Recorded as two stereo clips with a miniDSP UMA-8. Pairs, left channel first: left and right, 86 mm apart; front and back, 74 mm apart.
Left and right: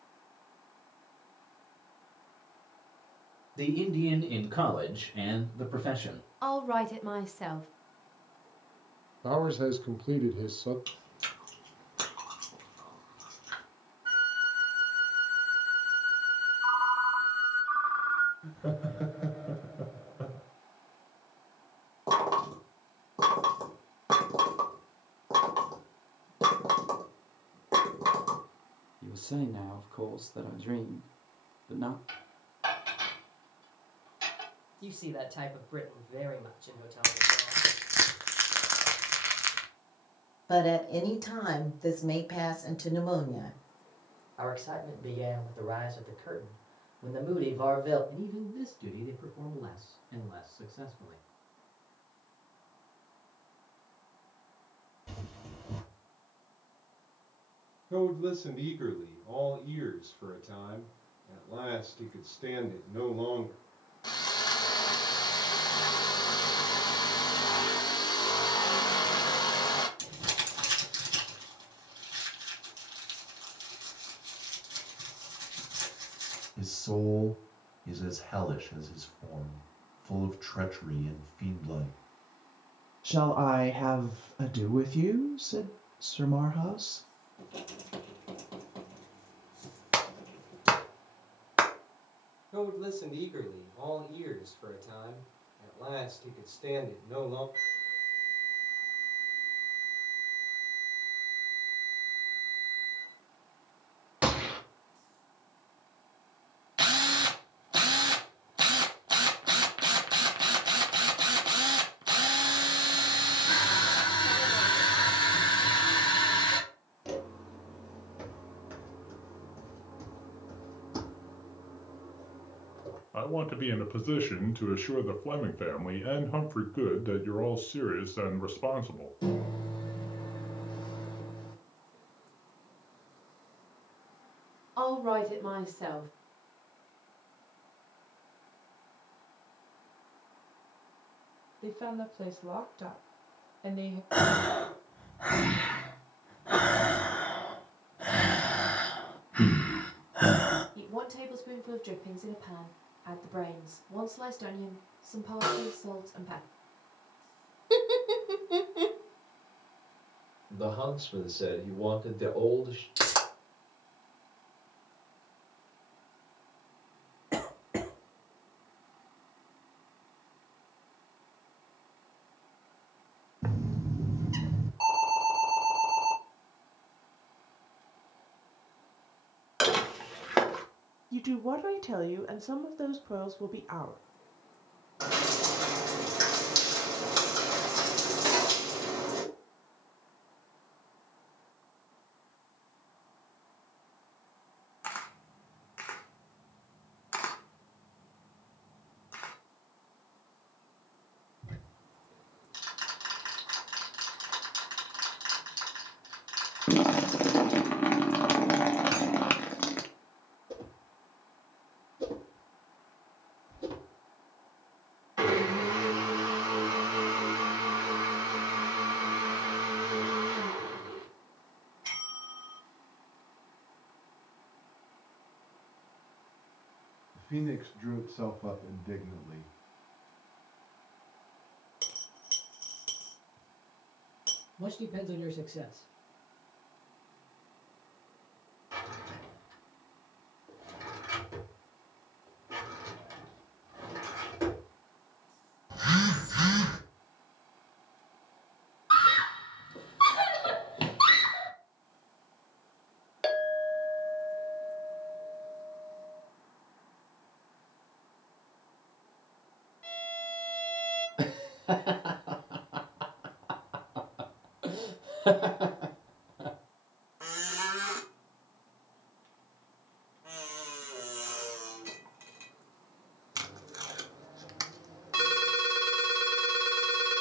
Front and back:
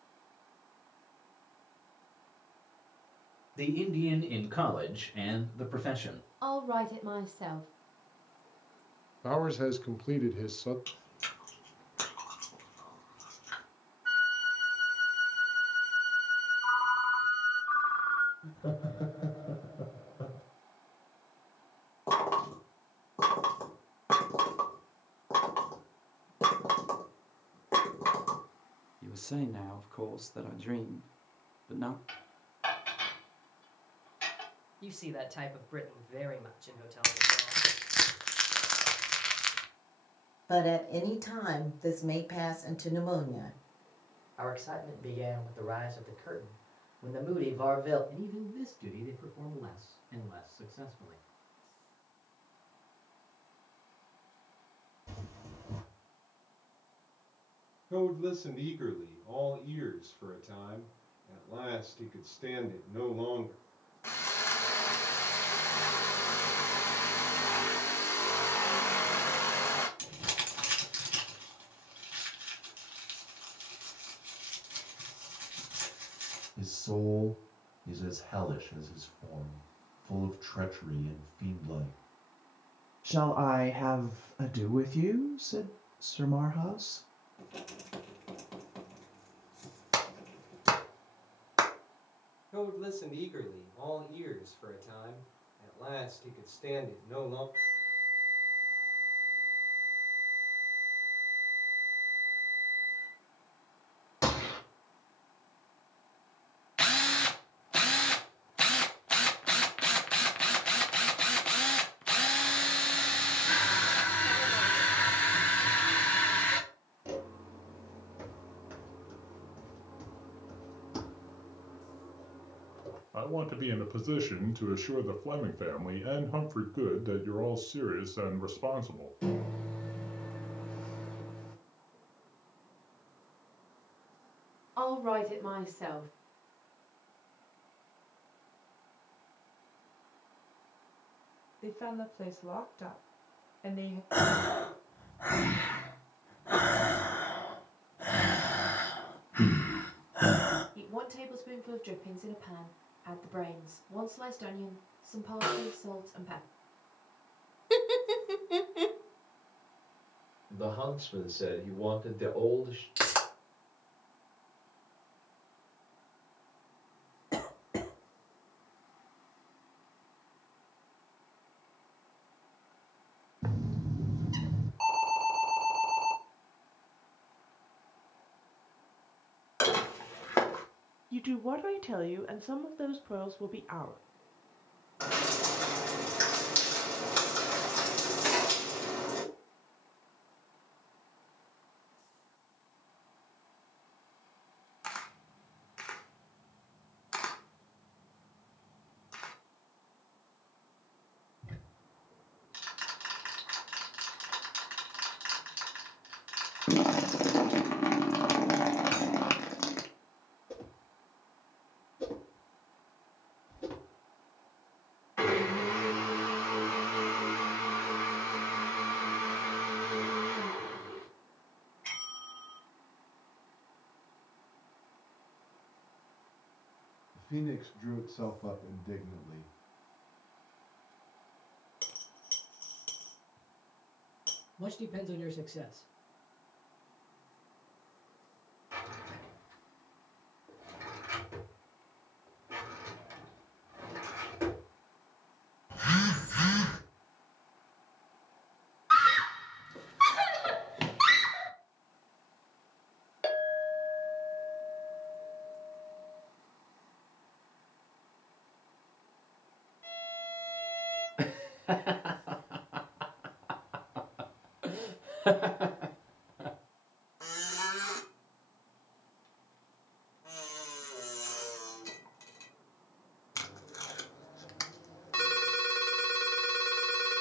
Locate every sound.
3.6 s a man speaking: 125° right, 2 m; by 6.2 s 85° right, 2.5 m
6.4 s a woman speaking: 175° left, 0.7 m
9.2 s a man speaking: 85° right, 0.6 m
10.9 s chewing: 60° right, 1.5 m
14.1 s a flute: 90° right, 2 m
16.6 s a ringtone: 45° right, 1.7 m
18.4 s laughter: 5° left, 0.7 m
22.1 s knocking: 55° right, 1.4 m
29.0 s a man speaking: 85° right, 0.9 m
32.1 s dishes clattering: 70° right, 3 m
34.8 s a man speaking: 100° right, 1.5 m
37.0 s crushing: 70° right, 0.7 m
40.5 s a woman speaking: 45° left, 1.5 m
44.4 s a man speaking: 115° right, 2.5 m
48.1 s a man speaking: 125° right, 2.5 m
55.1 s footsteps: straight behind, 2 m
57.9 s a man speaking: 105° right, 1.6 m
64.0 s sawing: 55° left, 0.5 m
70.0 s crumpling: 115° right, 3.5 m
76.6 s a man speaking: 175° right, 1.6 m
83.0 s a woman speaking: 125° right, 0.6 m
87.4 s writing: 85° right, 2.5 m
89.9 s a clap: 160° right, 1.0 m
92.5 s a man speaking: 60° right, 2.5 m
97.5 s a flute: 130° right, 1.8 m
104.2 s a gunshot: 20° right, 1.4 m
106.8 s a drill: 75° right, 0.8 m
113.5 s crushing: 65° left, 1.0 m
117.0 s footsteps: 175° left, 1.9 m; by 123.0 s 95° right, 3.5 m
123.1 s a man speaking: 155° left, 0.9 m
129.2 s a microwave: 70° left, 1.0 m
134.8 s a woman speaking: 115° right, 2 m
141.6 s a woman speaking: 60° right, 1.4 m
144.1 s a gasp: 30° left, 0.6 m
150.8 s a woman speaking: 115° right, 3 m
155.4 s a snare drum: 115° right, 1.2 m
157.7 s laughter: 95° right, 0.6 m
160.5 s a man speaking: 115° right, 2.5 m
163.0 s a pop: 110° right, 2.5 m
167.3 s a cough: 30° right, 0.9 m
173.4 s a bird: 145° right, 0.5 m
174.8 s an alarm: 85° right, 2.5 m
179.6 s dishes clattering: 5° right, 1.0 m
181.1 s a woman speaking: 115° right, 0.7 m
185.0 s dripping: 65° right, 2.5 m
188.2 s cutlery clinking: 100° right, 2 m
194.8 s a camera shutter: 60° left, 0.7 m
201.4 s ticking: 115° right, 3.5 m
206.7 s a splash: 30° left, 0.7 m
208.9 s breaking glass: 55° right, 3.5 m
210.5 s a whoosh: 75° right, 2.5 m
215.2 s a blender: 55° right, 2.5 m
221.8 s a bell: 70° right, 3 m
227.2 s a man speaking: 30° right, 1.8 m
231.8 s a dropped coin: 45° right, 1.1 m
234.6 s a man speaking: 85° right, 2 m
238.7 s a drawer: 130° right, 1.7 m
245.7 s a phone buzzing: 60° right, 1.0 m
248.9 s a scream: 90° left, 0.9 m
253.2 s a clink: 5° right, 0.8 m
259.8 s a violin: 30° left, 0.5 m
261.2 s laughter: 115° right, 0.9 m
267.2 s a squeak: 35° right, 1.2 m
273.4 s tape being pulled: 45° right, 0.6 m
275.1 s a ringtone: 45° right, 1.6 m